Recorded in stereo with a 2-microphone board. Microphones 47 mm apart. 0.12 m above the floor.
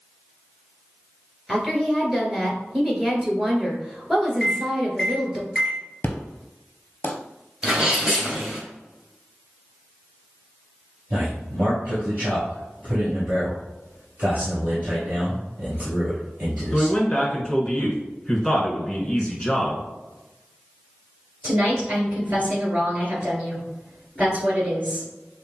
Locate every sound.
1.5 s a woman speaking: 5° right (ahead or behind), 1.6 m
4.4 s a microwave: 5° left (ahead or behind), 2.5 m
6.0 s an explosion: 35° left (ahead or behind), 0.8 m
7.6 s a sneeze: 15° right (ahead or behind), 2.0 m
11.1 s a man speaking: 35° right (ahead or behind), 2 m
16.7 s a man speaking: 20° left (ahead or behind), 1.2 m
21.4 s a woman speaking: 35° right (ahead or behind), 2.0 m